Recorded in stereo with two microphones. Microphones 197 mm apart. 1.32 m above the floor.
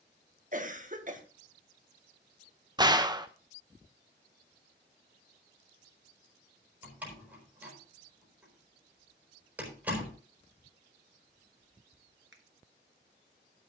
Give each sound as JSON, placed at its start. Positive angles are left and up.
{"t": 0.5, "sound": "a cough", "side_deg": -40, "distance_m": 1.6}
{"t": 2.8, "sound": "a gunshot", "side_deg": -20, "distance_m": 0.7}
{"t": 6.8, "sound": "a door slam", "side_deg": -10, "distance_m": 4.0}
{"t": 12.3, "sound": "a finger snap", "side_deg": -75, "distance_m": 1.3}